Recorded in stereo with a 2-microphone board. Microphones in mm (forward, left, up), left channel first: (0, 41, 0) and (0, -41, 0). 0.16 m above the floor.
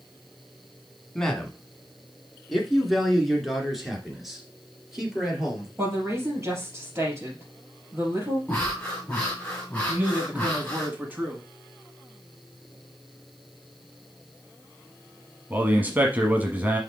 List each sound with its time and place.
1.1 s a man speaking: 5° left (ahead or behind), 1.3 m; by 5.7 s 5° right (ahead or behind), 3 m
5.8 s a woman speaking: 30° right (ahead or behind), 3.5 m
8.5 s breathing: 15° left (ahead or behind), 3 m
9.9 s a man speaking: 20° right (ahead or behind), 1.8 m
15.5 s a man speaking: 20° right (ahead or behind), 1.0 m